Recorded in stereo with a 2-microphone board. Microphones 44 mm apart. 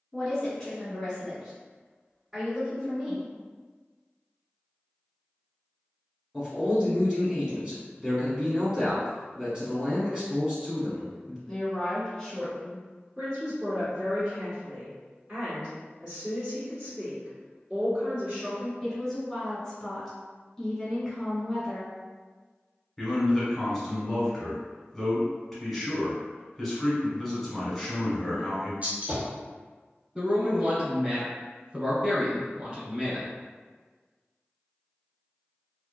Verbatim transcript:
What is it, Trifon Borissovich? Are you looking for me? Of all the Mudim agents, there can be no doubt that to the land exposed to them, They arrived shortly. Fritz was brought up very carefully, and, as soon as he could speak, all kinds of shocking. It was a wild spot, even in calm weather. He learned that Constant loved her, though, to be sure, his frequent visits might have shown her how he. The Roman wanted manna. The barbarian wanted mana.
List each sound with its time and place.
0.1 s a woman speaking: 15° left (ahead or behind), 1.8 m; by 3.3 s 20° right (ahead or behind), 1.5 m
6.3 s a man speaking: 20° right (ahead or behind), 1.1 m
11.5 s a woman speaking: 15° left (ahead or behind), 1.2 m
13.2 s a man speaking: 20° right (ahead or behind), 1.9 m
18.8 s a woman speaking: 10° left (ahead or behind), 1.1 m
23.0 s a man speaking: 5° left (ahead or behind), 1.0 m
28.8 s a gunshot: 35° right (ahead or behind), 0.9 m
30.1 s a man speaking: 20° right (ahead or behind), 1.2 m